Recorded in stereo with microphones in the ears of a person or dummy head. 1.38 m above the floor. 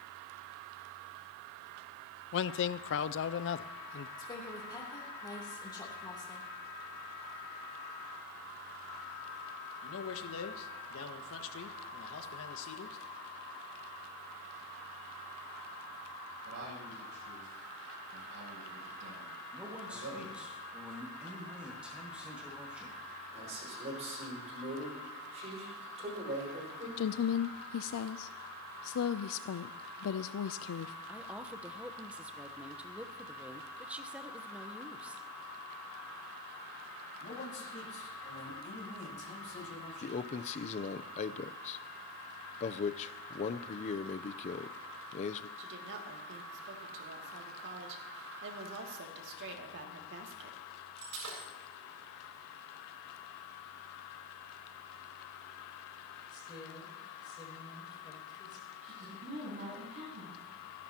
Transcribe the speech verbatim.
One thing crowds out another. And sprinkle with pepper, mace, and chopped parsley. You know where she lives? Down on Front Street, in the house behind the cedars? But I knew the truth, and I will be down. No one speaks, or in any way attempts interruption. As his lips seemed to move, she took away her... Gentlemen, he says. Slow he spoke, but his voice carried. I offered to help Missus Redmayne to look for the ring, but she said it was no use. No one speaks, or in any way attempts interruption. The open season on ibex, of which one per year may be killed. Maze. She did not like being spoken to outside the college, and was also distraught about her basket. Still, sitting on the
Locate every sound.
2.3 s a man speaking: 60° left (ahead or behind), 0.5 m
4.2 s a woman speaking: 25° left (ahead or behind), 3 m
9.8 s a man speaking: 70° left (ahead or behind), 1.7 m
16.4 s a man speaking: 65° right (ahead or behind), 7.5 m
19.5 s a man speaking: 5° right (ahead or behind), 2 m
23.3 s a man speaking: 30° right (ahead or behind), 5.5 m
27.0 s a woman speaking: 75° left (ahead or behind), 0.6 m
31.1 s a woman speaking: 10° right (ahead or behind), 1.0 m
37.2 s a man speaking: 40° left (ahead or behind), 9.5 m
40.0 s a man speaking: 35° left (ahead or behind), 0.7 m
45.6 s a woman speaking: 65° right (ahead or behind), 2.5 m
51.0 s breaking glass: 70° right (ahead or behind), 8 m
56.3 s a woman speaking: 20° left (ahead or behind), 6.5 m
58.8 s a woman speaking: 45° right (ahead or behind), 9 m